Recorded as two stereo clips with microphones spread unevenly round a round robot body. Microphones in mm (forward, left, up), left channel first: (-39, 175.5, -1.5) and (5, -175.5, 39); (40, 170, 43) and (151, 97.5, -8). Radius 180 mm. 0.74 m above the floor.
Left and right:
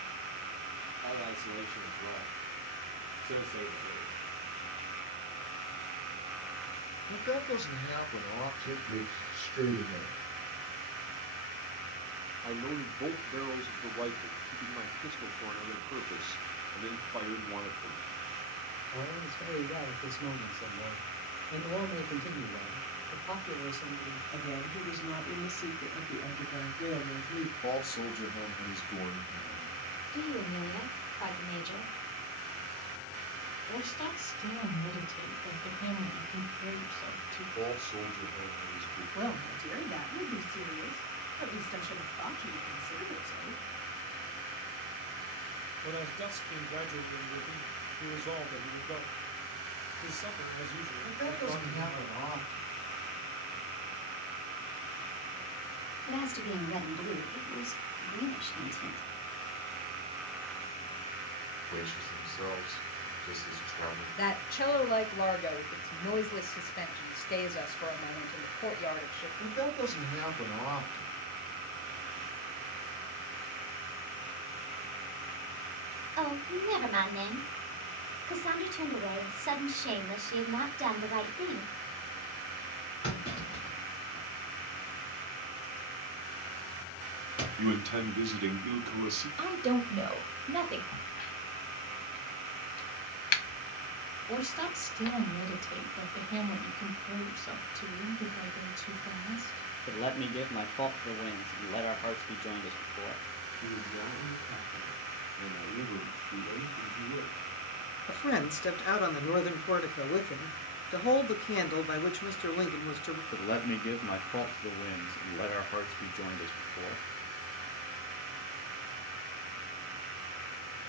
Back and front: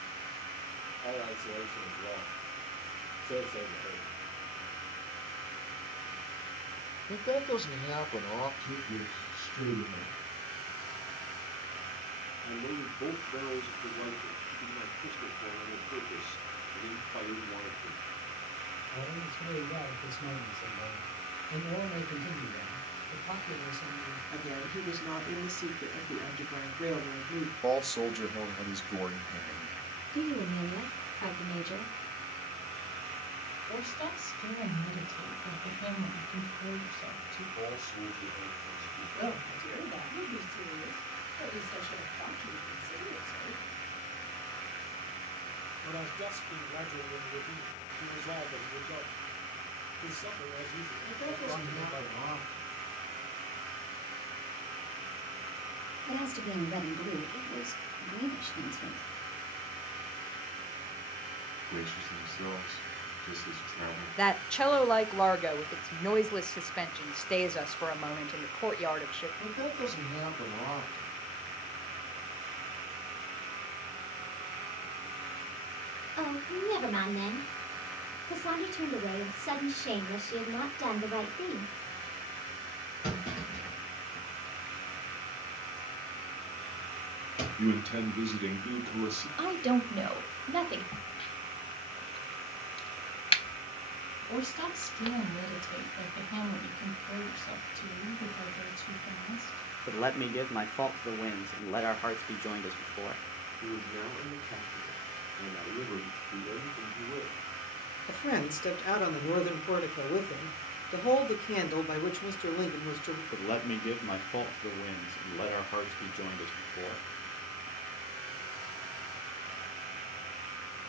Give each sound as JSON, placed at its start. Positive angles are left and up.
{"t": 1.0, "sound": "a man speaking", "azimuth_deg": -140, "distance_m": 1.4}
{"t": 7.1, "sound": "a man speaking", "azimuth_deg": 85, "distance_m": 0.7}
{"t": 8.6, "sound": "a man speaking", "azimuth_deg": -155, "distance_m": 2.5}
{"t": 12.4, "sound": "a man speaking", "azimuth_deg": -165, "distance_m": 0.9}
{"t": 18.9, "sound": "a man speaking", "azimuth_deg": -175, "distance_m": 1.9}
{"t": 24.3, "sound": "a woman speaking", "azimuth_deg": 40, "distance_m": 1.2}
{"t": 27.6, "sound": "a man speaking", "azimuth_deg": 45, "distance_m": 0.8}
{"t": 30.1, "sound": "a woman speaking", "azimuth_deg": 175, "distance_m": 2.0}
{"t": 33.7, "sound": "a woman speaking", "azimuth_deg": 165, "distance_m": 3.0}
{"t": 37.5, "sound": "a man speaking", "azimuth_deg": -170, "distance_m": 2.5}
{"t": 39.1, "sound": "a woman speaking", "azimuth_deg": 175, "distance_m": 2.5}
{"t": 45.8, "sound": "a man speaking", "azimuth_deg": -150, "distance_m": 1.1}
{"t": 51.0, "sound": "a man speaking", "azimuth_deg": 180, "distance_m": 3.5}
{"t": 56.1, "sound": "a woman speaking", "azimuth_deg": 165, "distance_m": 1.7}
{"t": 61.7, "sound": "a man speaking", "azimuth_deg": 170, "distance_m": 2.0}
{"t": 64.2, "sound": "a woman speaking", "azimuth_deg": 45, "distance_m": 0.6}
{"t": 69.4, "sound": "a man speaking", "azimuth_deg": 175, "distance_m": 2.5}
{"t": 76.2, "sound": "a woman speaking", "azimuth_deg": -150, "distance_m": 2.0}
{"t": 83.0, "sound": "a clunk", "azimuth_deg": 170, "distance_m": 3.0}
{"t": 87.6, "sound": "a man speaking", "azimuth_deg": -50, "distance_m": 1.1}
{"t": 89.4, "sound": "a woman speaking", "azimuth_deg": -10, "distance_m": 1.1}
{"t": 90.9, "sound": "a crack", "azimuth_deg": 90, "distance_m": 0.7}
{"t": 94.3, "sound": "a woman speaking", "azimuth_deg": 175, "distance_m": 2.0}
{"t": 99.9, "sound": "a man speaking", "azimuth_deg": 55, "distance_m": 0.6}
{"t": 103.6, "sound": "a man speaking", "azimuth_deg": -25, "distance_m": 1.5}
{"t": 108.1, "sound": "a man speaking", "azimuth_deg": 135, "distance_m": 0.6}
{"t": 113.3, "sound": "a man speaking", "azimuth_deg": 130, "distance_m": 0.6}